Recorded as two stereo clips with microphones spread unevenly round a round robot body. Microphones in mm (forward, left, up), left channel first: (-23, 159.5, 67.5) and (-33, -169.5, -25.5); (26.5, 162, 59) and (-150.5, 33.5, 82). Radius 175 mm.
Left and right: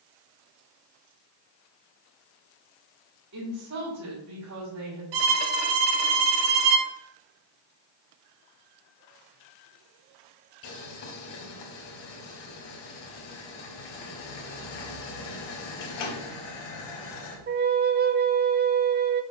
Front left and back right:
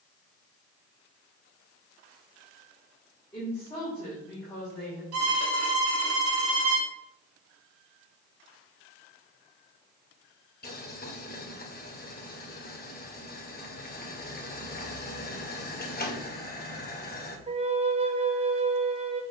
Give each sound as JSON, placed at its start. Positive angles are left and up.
{"t": 3.3, "sound": "a woman speaking", "azimuth_deg": -45, "distance_m": 3.5}
{"t": 5.1, "sound": "a violin", "azimuth_deg": -105, "distance_m": 2.0}
{"t": 10.6, "sound": "boiling", "azimuth_deg": 85, "distance_m": 2.0}
{"t": 17.5, "sound": "a flute", "azimuth_deg": -85, "distance_m": 0.8}